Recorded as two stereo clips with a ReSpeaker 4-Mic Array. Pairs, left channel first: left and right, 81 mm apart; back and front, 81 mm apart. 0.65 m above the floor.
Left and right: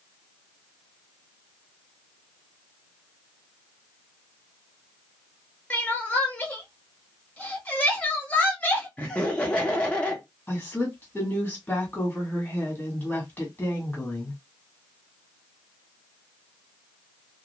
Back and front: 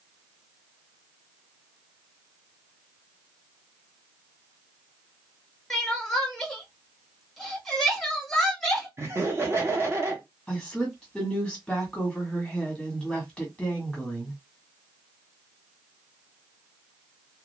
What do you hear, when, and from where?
5.7 s crying: 105° left, 1.0 m
9.0 s laughter: 25° left, 0.9 m
10.5 s a woman speaking: 110° left, 1.2 m